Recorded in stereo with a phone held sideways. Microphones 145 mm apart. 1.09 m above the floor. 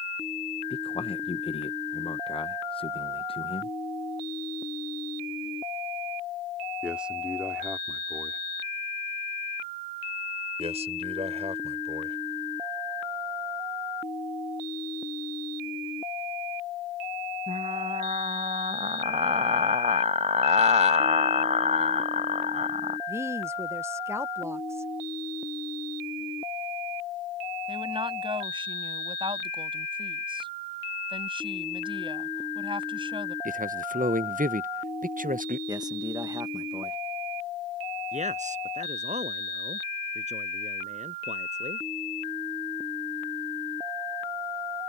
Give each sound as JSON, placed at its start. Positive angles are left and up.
{"t": 0.7, "sound": "a man speaking", "side_deg": 40}
{"t": 6.8, "sound": "a man speaking", "side_deg": -5}
{"t": 10.6, "sound": "a man speaking", "side_deg": -45}
{"t": 17.5, "sound": "frying", "side_deg": -50}
{"t": 23.1, "sound": "a woman speaking", "side_deg": -20}
{"t": 27.7, "sound": "a woman speaking", "side_deg": -35}
{"t": 33.5, "sound": "a man speaking", "side_deg": -70}
{"t": 35.7, "sound": "a man speaking", "side_deg": -25}
{"t": 38.1, "sound": "a man speaking", "side_deg": -55}